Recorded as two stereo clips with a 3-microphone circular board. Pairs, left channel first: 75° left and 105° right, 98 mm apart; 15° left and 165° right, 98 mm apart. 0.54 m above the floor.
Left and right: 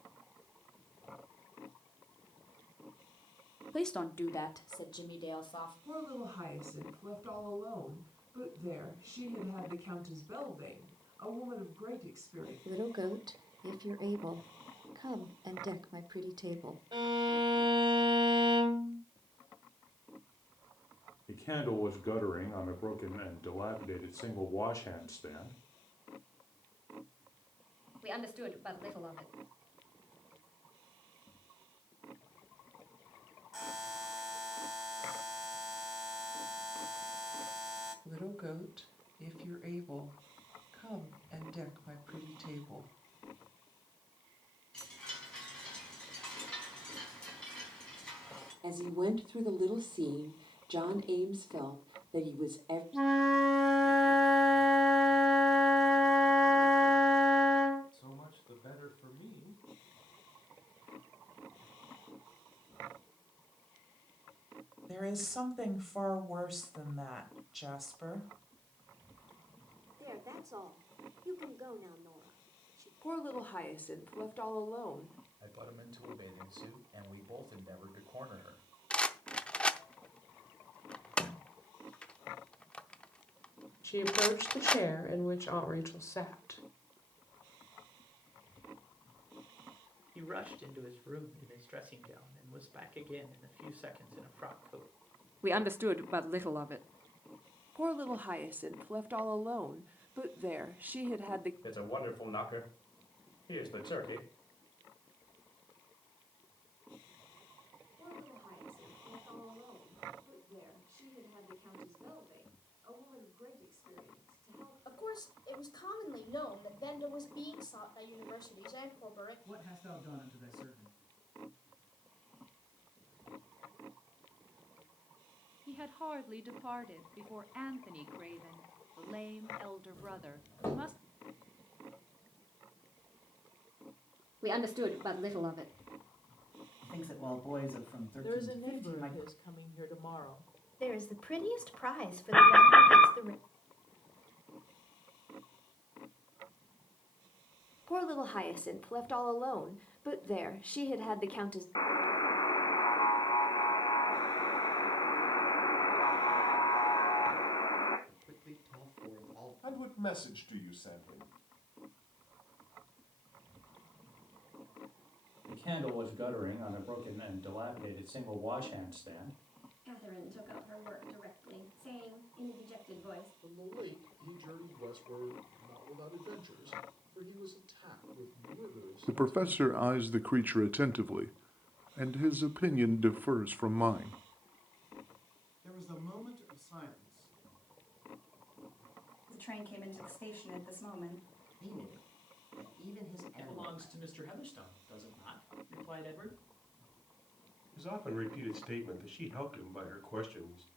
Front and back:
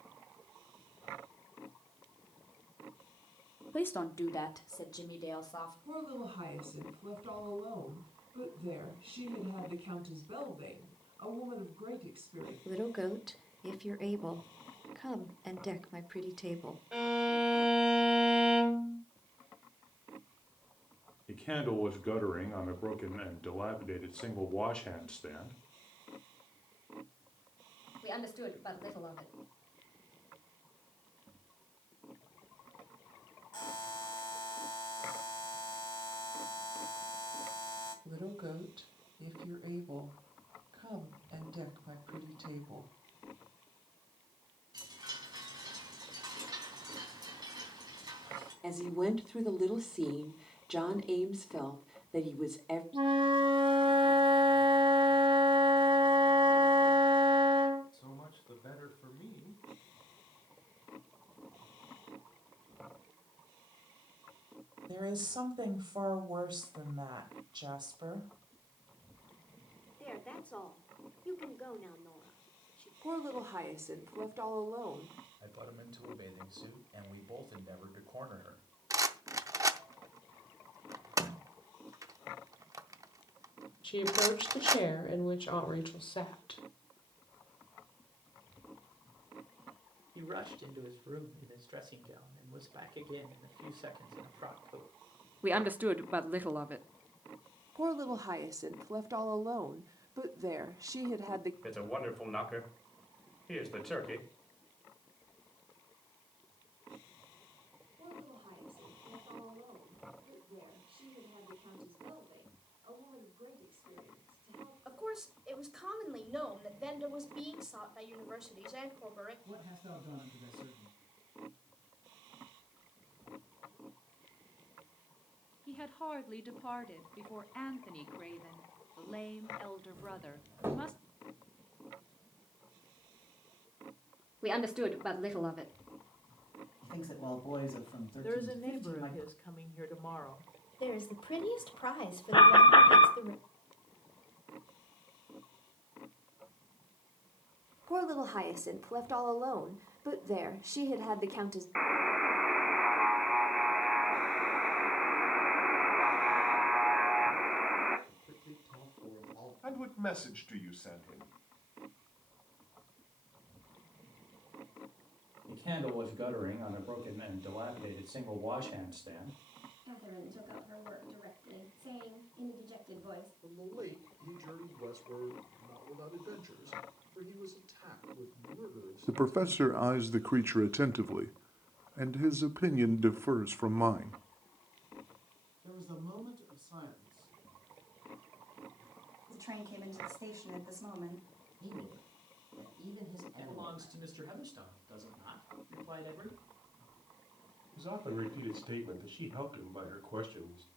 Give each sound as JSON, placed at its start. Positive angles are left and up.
{"t": 3.7, "sound": "a woman speaking", "azimuth_deg": -20, "distance_m": 1.0}
{"t": 5.8, "sound": "a woman speaking", "azimuth_deg": -160, "distance_m": 6.0}
{"t": 12.7, "sound": "a woman speaking", "azimuth_deg": -80, "distance_m": 1.1}
{"t": 16.9, "sound": "a violin", "azimuth_deg": -85, "distance_m": 1.8}
{"t": 21.3, "sound": "a man speaking", "azimuth_deg": 90, "distance_m": 1.4}
{"t": 28.0, "sound": "a woman speaking", "azimuth_deg": -25, "distance_m": 3.0}
{"t": 33.5, "sound": "a buzzer", "azimuth_deg": -20, "distance_m": 2.0}
{"t": 38.0, "sound": "a woman speaking", "azimuth_deg": 170, "distance_m": 3.0}
{"t": 44.7, "sound": "a chime", "azimuth_deg": 155, "distance_m": 4.5}
{"t": 48.6, "sound": "a woman speaking", "azimuth_deg": -80, "distance_m": 1.5}
{"t": 52.9, "sound": "a flute", "azimuth_deg": 170, "distance_m": 1.5}
{"t": 57.9, "sound": "a man speaking", "azimuth_deg": 50, "distance_m": 3.0}
{"t": 64.9, "sound": "a woman speaking", "azimuth_deg": 165, "distance_m": 3.0}
{"t": 70.0, "sound": "a woman speaking", "azimuth_deg": -60, "distance_m": 1.7}
{"t": 73.0, "sound": "a woman speaking", "azimuth_deg": 140, "distance_m": 1.7}
{"t": 75.4, "sound": "a man speaking", "azimuth_deg": -140, "distance_m": 2.5}
{"t": 78.9, "sound": "a rattle", "azimuth_deg": 150, "distance_m": 0.6}
{"t": 83.8, "sound": "a woman speaking", "azimuth_deg": 20, "distance_m": 2.0}
{"t": 90.2, "sound": "a man speaking", "azimuth_deg": -175, "distance_m": 2.0}
{"t": 95.4, "sound": "a woman speaking", "azimuth_deg": -125, "distance_m": 0.7}
{"t": 97.8, "sound": "a woman speaking", "azimuth_deg": -165, "distance_m": 0.8}
{"t": 101.6, "sound": "a man speaking", "azimuth_deg": 100, "distance_m": 2.5}
{"t": 108.0, "sound": "a woman speaking", "azimuth_deg": -165, "distance_m": 5.5}
{"t": 114.8, "sound": "a woman speaking", "azimuth_deg": 110, "distance_m": 2.5}
{"t": 119.5, "sound": "a man speaking", "azimuth_deg": 170, "distance_m": 6.0}
{"t": 125.7, "sound": "a woman speaking", "azimuth_deg": -45, "distance_m": 1.1}
{"t": 129.9, "sound": "a doorbell", "azimuth_deg": 135, "distance_m": 3.5}
{"t": 134.4, "sound": "a woman speaking", "azimuth_deg": -85, "distance_m": 1.0}
{"t": 136.8, "sound": "a man speaking", "azimuth_deg": 5, "distance_m": 3.5}
{"t": 138.2, "sound": "a woman speaking", "azimuth_deg": 85, "distance_m": 1.5}
{"t": 140.8, "sound": "a woman speaking", "azimuth_deg": 0, "distance_m": 1.8}
{"t": 142.3, "sound": "an alarm", "azimuth_deg": -5, "distance_m": 1.5}
{"t": 147.9, "sound": "a woman speaking", "azimuth_deg": 145, "distance_m": 1.2}
{"t": 151.8, "sound": "a buzzer", "azimuth_deg": 105, "distance_m": 1.0}
{"t": 158.1, "sound": "a man speaking", "azimuth_deg": -20, "distance_m": 4.0}
{"t": 159.6, "sound": "a man speaking", "azimuth_deg": 95, "distance_m": 2.5}
{"t": 165.5, "sound": "a man speaking", "azimuth_deg": -155, "distance_m": 2.5}
{"t": 169.8, "sound": "a woman speaking", "azimuth_deg": 160, "distance_m": 5.5}
{"t": 173.4, "sound": "a man speaking", "azimuth_deg": -130, "distance_m": 2.0}
{"t": 179.1, "sound": "a man speaking", "azimuth_deg": -150, "distance_m": 0.7}
{"t": 185.6, "sound": "a man speaking", "azimuth_deg": 165, "distance_m": 4.0}
{"t": 189.3, "sound": "a woman speaking", "azimuth_deg": 145, "distance_m": 4.0}
{"t": 191.6, "sound": "a man speaking", "azimuth_deg": 160, "distance_m": 6.5}
{"t": 193.4, "sound": "a man speaking", "azimuth_deg": 155, "distance_m": 4.5}
{"t": 197.8, "sound": "a man speaking", "azimuth_deg": 170, "distance_m": 4.0}